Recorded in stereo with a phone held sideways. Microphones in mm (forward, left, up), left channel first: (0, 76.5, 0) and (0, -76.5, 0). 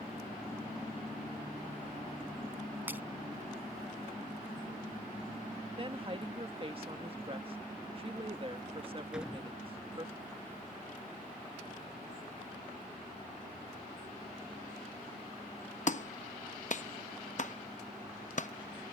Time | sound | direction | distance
2.9 | breaking glass | 15° right (ahead or behind) | ?
5.8 | a woman speaking | 35° right (ahead or behind) | ?
9.1 | a door slam | 5° right (ahead or behind) | ?
15.9 | a clap | 55° left (ahead or behind) | ?